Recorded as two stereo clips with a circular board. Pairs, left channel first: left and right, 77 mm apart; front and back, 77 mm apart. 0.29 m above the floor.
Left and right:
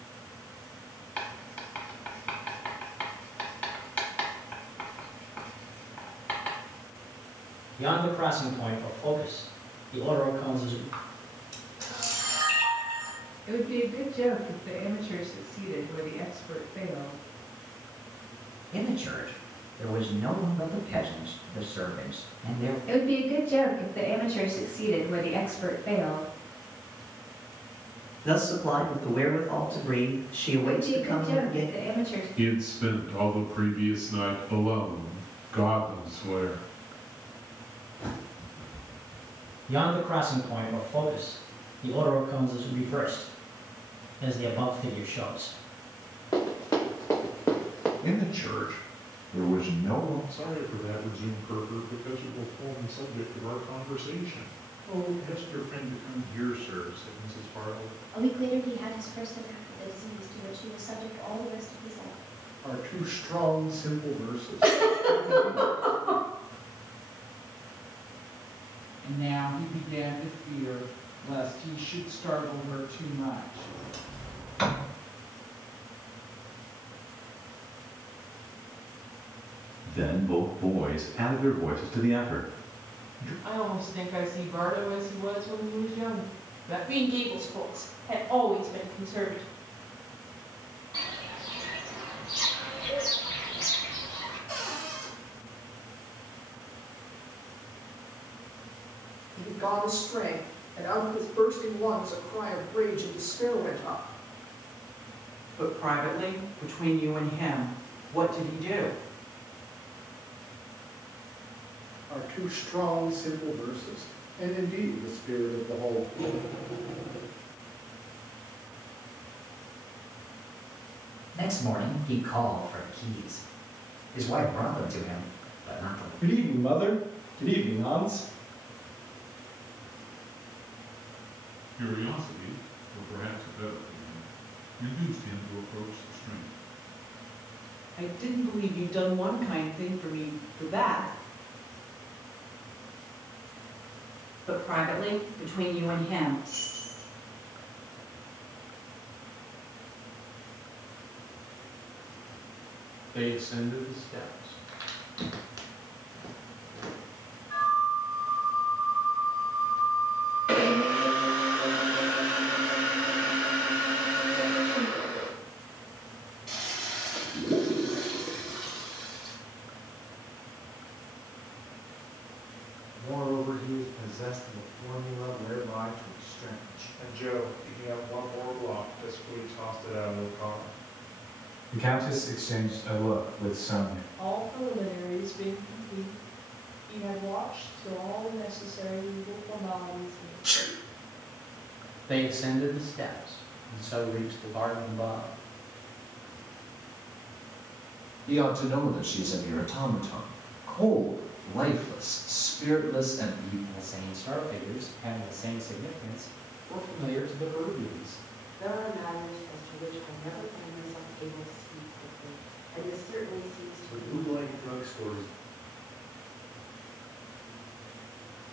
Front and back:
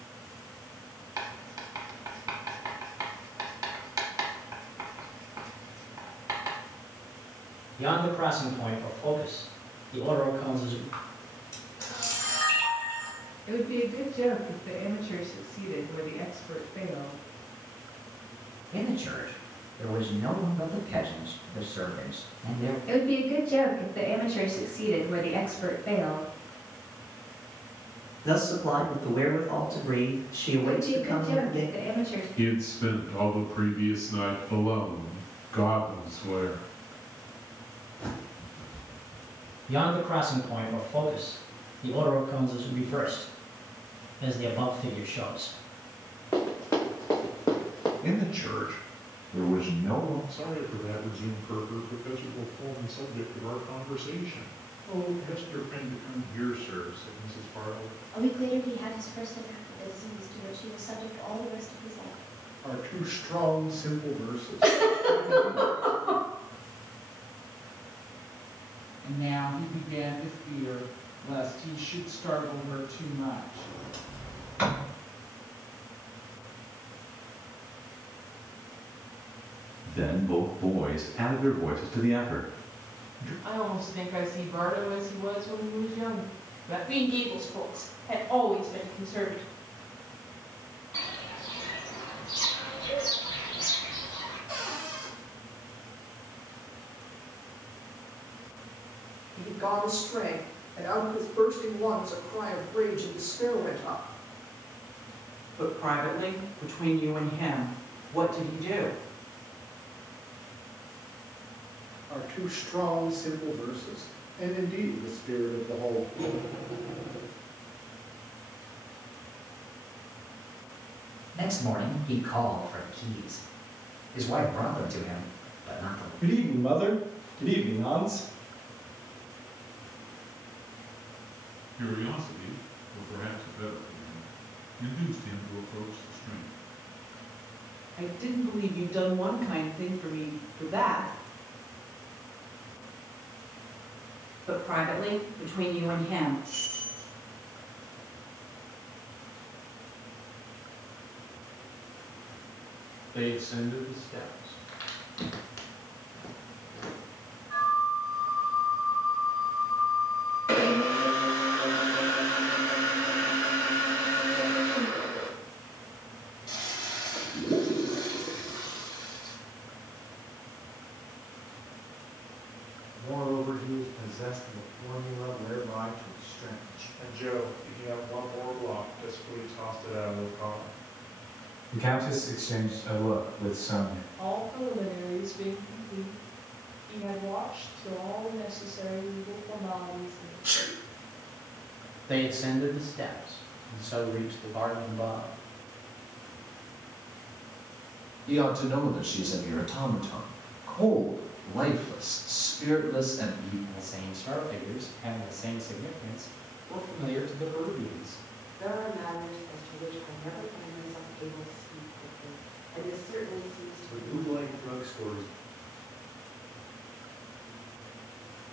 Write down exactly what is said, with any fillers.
Beyond the crossing point or focus, the order of cones is... It would be a good joke if the amateur succeeded where the expert failed. In the church, there was no one but the peasants, the servants, and their... It would be a good joke if the amateur succeeded where the expert failed. Thus supplied with the wherewithal to breathe, she awaits the coming of the day. The amateur... He had spent all the previous night alone, God knows where. Beyond the crossing point or focus, the order of cones is reversed, as the above figure shows. In the church, there was no one... Sorry for that, resumed Kirker, because you will form the subject of our conversation. Oh, Hester friend to come here, sir, said Missus Barlow. A week later, he had his first attack of disease, to which he was subject all the rest of his life. Are two strong, simple verses. And now he began to fear lest he should startle her too much. Then both boys added their voices to the effort. I almost think I see Bardo as he was when he was young. But Green Gables folks had always been conservative. He had gone astray, and out of his bursting lungs a cry of rage and despair went up. But privately, between you and him, what did he do? Are two strong, simple verses, and indeed the spirit of the whole. Next morning, he called for the keys. His wife brought them to him, but not the... Good evening, Mother. Good evening, Hans. Curiosity, or perhaps a better feeling, induced him to approach the stream. I didn't believe you'd done one kind thing for me for that. But privately, between you and him. They ascended the steps. Moreover, he was possessed of a formula whereby to extract. And Joe, picking up one more block, desperately tossed it out of the car. The Countess exchanged a look with Sonia. All preliminaries being complete, he had watched till all the necessary legal formalities made. They ascended the steps, and so reached the garden above. He ought to know that she is a mere automaton, cold, lifeless, spiritless, and evil. The same star figures, having the same significance, were familiar to the Peruvians. There are matters as to which I never find myself able to speak quickly, and this certainly seems to be... The blue light drugstores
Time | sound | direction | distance
1.2 | writing | 155° left | 0.6 m
7.8 | a man speaking | 40° left | 1.7 m
10.9 | a camera shutter | 45° right | 1.0 m
13.5 | a woman speaking | 15° right | 1.3 m
18.7 | a man speaking | 150° right | 1.2 m
22.9 | a woman speaking | 55° left | 1.2 m
28.2 | a man speaking | 25° left | 1.4 m
30.6 | a woman speaking | 45° left | 2.0 m
32.4 | a man speaking | 20° right | 1.3 m
38.0 | a bird | 50° left | 0.8 m
39.7 | a man speaking | 130° right | 1.2 m
46.3 | running footsteps | 55° left | 1.1 m
48.0 | a man speaking | 100° left | 1.7 m
50.3 | a man speaking | 85° left | 1.3 m
54.9 | a man speaking | 50° right | 1.0 m
58.1 | a woman speaking | 40° right | 1.4 m
62.6 | a man speaking | 90° right | 1.2 m
64.6 | a giggle | 120° right | 1.5 m
69.0 | a woman speaking | 30° left | 1.8 m
73.5 | a sliding door | 165° left | 1.2 m
79.8 | a man speaking | 105° right | 1.3 m
83.4 | a woman speaking | 135° right | 1.2 m
86.9 | a woman speaking | 60° right | 1.0 m
90.9 | footsteps | 55° right | 1.1 m
94.5 | a cupboard door | 125° left | 1.6 m
99.3 | a woman speaking | 40° left | 1.9 m
105.6 | a woman speaking | 25° left | 1.8 m
112.1 | a man speaking | 100° right | 0.9 m
116.2 | cutlery clinking | 50° left | 1.7 m
121.3 | a man speaking | 65° left | 1.9 m
126.2 | a man speaking | 85° left | 1.0 m
131.8 | a man speaking | 125° right | 1.1 m
138.0 | a woman speaking | 140° left | 0.9 m
144.5 | a woman speaking | 160° left | 1.4 m
146.4 | keys jangling | 75° left | 1.3 m
153.1 | a man speaking | 25° left | 1.1 m
154.7 | a crack | 50° right | 0.7 m
157.5 | a flute | 55° left | 1.2 m
160.5 | a blender | 30° right | 0.8 m
166.5 | a toilet flushing | 5° left | 0.9 m
173.0 | a man speaking | 50° left | 1.2 m
177.0 | a man speaking | 115° left | 0.9 m
181.7 | a man speaking | 5° right | 1.7 m
184.2 | a woman speaking | 125° left | 0.9 m
190.4 | a sneeze | 170° right | 1.1 m
192.1 | a man speaking | 135° right | 1.2 m
198.3 | a man speaking | 100° left | 1.4 m
203.7 | a man speaking | 95° right | 1.1 m
208.6 | a woman speaking | 65° left | 1.5 m
213.8 | a man speaking | 125° left | 0.9 m